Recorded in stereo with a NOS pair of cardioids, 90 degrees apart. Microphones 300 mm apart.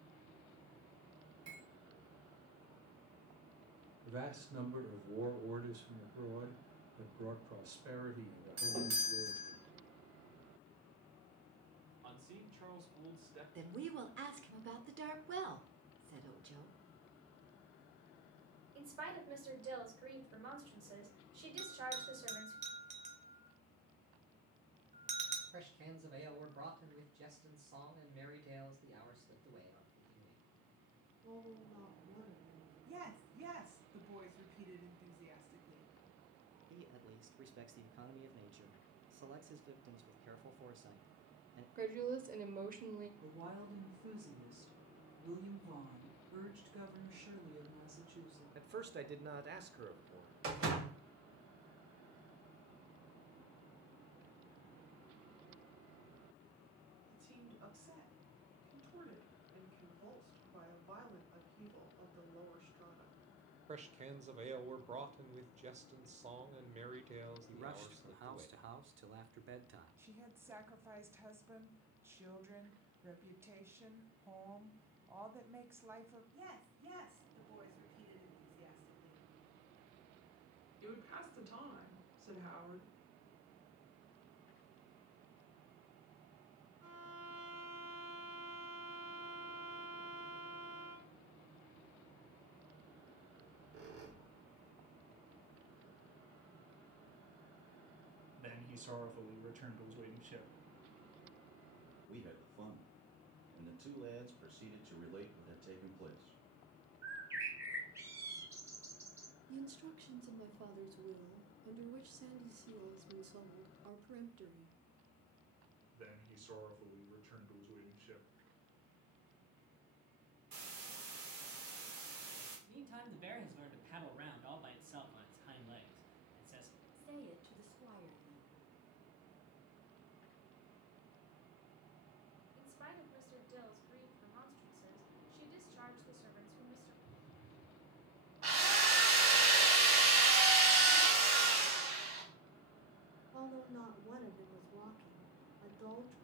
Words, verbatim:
Vast number of war orders from abroad have brought prosperity in the homes world. On seeing Charles Gould step... Then we will ask him about the dark well, said Ojo. In spite of Mister Dill's grieved remonstrances, she discharged the servants. Fresh cans of ale were brought, and with jest and song and merry tales, the hour slipped away on Oh, not water. Yes, yes, the boys repeated enthusiastically. He, at least, respects the economy of nature, selects his victims with careful foresight, and credulous and emotionally a wild enthusiast, William Vaughan urged Governor Shirley of Massachusetts. At first I did not ask her of war. It seemed upset, contorted, and convulsed by a violent upheaval of the lower strata. Fresh cans of ale were brought, and with jest and song and merry tales he rushed from house away. to house till after bedtime. She had sacrificed husband, children, reputation, home, all that makes life a... Yes, yes, the boys repeated enthusiastically. It would pass the time, said Howard. Then he sorrowfully returned to his waiting ship. We had fun, and the two lads proceeded to relate what had taken place. The instructions in my father's will, under which Sandy Seal has been sold, are peremptory. Then he sorrowfully returned to his waiting ship. Meantime, the bear has learned to paddle round all by itself on its hind legs, and says, "Say it to the squire, then." In spite of Mister Dill's grieved remonstrances, she discharged the servants whom Mister Although not one of them was walking, a dull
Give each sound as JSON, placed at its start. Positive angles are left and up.
{"t": 1.5, "sound": "cutlery clinking", "azimuth_deg": -70, "distance_m": 1.9}
{"t": 4.0, "sound": "a man speaking", "azimuth_deg": -50, "distance_m": 1.3}
{"t": 8.6, "sound": "a doorbell", "azimuth_deg": -60, "distance_m": 1.8}
{"t": 12.0, "sound": "a man speaking", "azimuth_deg": -65, "distance_m": 1.2}
{"t": 13.6, "sound": "a woman speaking", "azimuth_deg": -40, "distance_m": 0.7}
{"t": 18.8, "sound": "a woman speaking", "azimuth_deg": -55, "distance_m": 1.7}
{"t": 21.6, "sound": "a bell", "azimuth_deg": -25, "distance_m": 0.6}
{"t": 25.5, "sound": "a man speaking", "azimuth_deg": -45, "distance_m": 1.5}
{"t": 31.2, "sound": "a woman speaking", "azimuth_deg": -40, "distance_m": 1.7}
{"t": 32.9, "sound": "a woman speaking", "azimuth_deg": -35, "distance_m": 1.3}
{"t": 36.7, "sound": "a man speaking", "azimuth_deg": -40, "distance_m": 0.5}
{"t": 41.8, "sound": "a woman speaking", "azimuth_deg": -30, "distance_m": 0.6}
{"t": 43.2, "sound": "a woman speaking", "azimuth_deg": -55, "distance_m": 1.3}
{"t": 48.5, "sound": "a man speaking", "azimuth_deg": -35, "distance_m": 0.6}
{"t": 50.4, "sound": "a door slam", "azimuth_deg": -45, "distance_m": 1.3}
{"t": 57.1, "sound": "a woman speaking", "azimuth_deg": -55, "distance_m": 1.7}
{"t": 63.7, "sound": "a man speaking", "azimuth_deg": -25, "distance_m": 0.5}
{"t": 67.5, "sound": "a man speaking", "azimuth_deg": -45, "distance_m": 0.5}
{"t": 70.0, "sound": "a woman speaking", "azimuth_deg": -10, "distance_m": 0.6}
{"t": 76.3, "sound": "a woman speaking", "azimuth_deg": -45, "distance_m": 1.5}
{"t": 80.8, "sound": "a woman speaking", "azimuth_deg": -50, "distance_m": 1.7}
{"t": 86.8, "sound": "a violin", "azimuth_deg": -50, "distance_m": 1.7}
{"t": 93.2, "sound": "a squeak", "azimuth_deg": -50, "distance_m": 1.0}
{"t": 98.4, "sound": "a man speaking", "azimuth_deg": -25, "distance_m": 0.8}
{"t": 102.1, "sound": "a man speaking", "azimuth_deg": -45, "distance_m": 0.9}
{"t": 107.0, "sound": "a bird", "azimuth_deg": -10, "distance_m": 0.7}
{"t": 109.5, "sound": "a woman speaking", "azimuth_deg": -55, "distance_m": 0.7}
{"t": 115.9, "sound": "a man speaking", "azimuth_deg": -60, "distance_m": 1.2}
{"t": 120.5, "sound": "a hiss", "azimuth_deg": -65, "distance_m": 1.7}
{"t": 122.7, "sound": "a man speaking", "azimuth_deg": -30, "distance_m": 0.9}
{"t": 127.0, "sound": "a woman speaking", "azimuth_deg": -45, "distance_m": 1.3}
{"t": 132.6, "sound": "a woman speaking", "azimuth_deg": -50, "distance_m": 1.3}
{"t": 137.0, "sound": "a phone buzzing", "azimuth_deg": -55, "distance_m": 1.1}
{"t": 138.4, "sound": "a drill", "azimuth_deg": -45, "distance_m": 1.6}
{"t": 143.3, "sound": "a woman speaking", "azimuth_deg": -50, "distance_m": 0.9}